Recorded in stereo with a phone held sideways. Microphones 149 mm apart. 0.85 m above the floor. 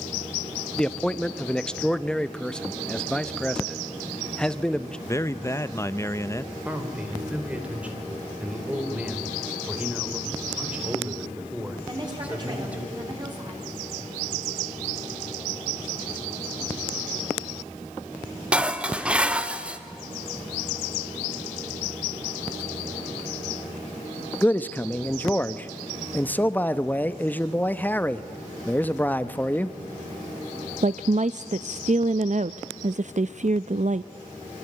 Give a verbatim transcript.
The appointment of an extraordinary person as vice president has been a... Very bad, my marionette. Harmony and then pay attention. And the old man, for he now looks much older than before, started to... Good is coming, and George. And so, by the way, is your boy Harry. There's a bribe for you. Like mice that steal in and out, as if they feared the light.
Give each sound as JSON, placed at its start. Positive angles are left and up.
{"t": 0.8, "sound": "a man speaking", "side_deg": 5, "distance_m": 0.9}
{"t": 5.1, "sound": "a man speaking", "side_deg": 20, "distance_m": 1.0}
{"t": 6.7, "sound": "a man speaking", "side_deg": -10, "distance_m": 4.0}
{"t": 11.9, "sound": "a woman speaking", "side_deg": -30, "distance_m": 6.5}
{"t": 18.5, "sound": "dishes clattering", "side_deg": -10, "distance_m": 1.2}
{"t": 24.4, "sound": "a man speaking", "side_deg": 15, "distance_m": 1.1}
{"t": 30.8, "sound": "a woman speaking", "side_deg": -55, "distance_m": 0.5}